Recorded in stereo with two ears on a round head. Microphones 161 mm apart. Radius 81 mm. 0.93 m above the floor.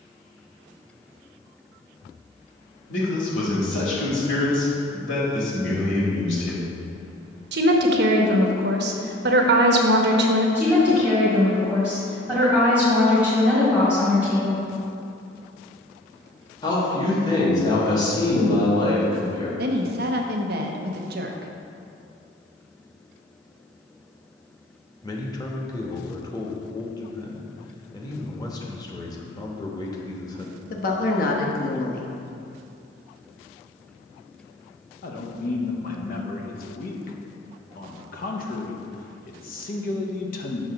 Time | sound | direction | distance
2.9 | a man speaking | 75° left (ahead or behind) | 2 m
7.5 | a woman speaking | 65° right (ahead or behind) | 0.8 m
10.6 | a woman speaking | 10° right (ahead or behind) | 2.0 m
16.6 | a man speaking | 20° left (ahead or behind) | 1.8 m
19.6 | a woman speaking | 55° right (ahead or behind) | 0.7 m
25.0 | a man speaking | 20° left (ahead or behind) | 1.0 m
30.7 | a woman speaking | 50° left (ahead or behind) | 1.0 m
35.0 | a man speaking | 50° left (ahead or behind) | 0.9 m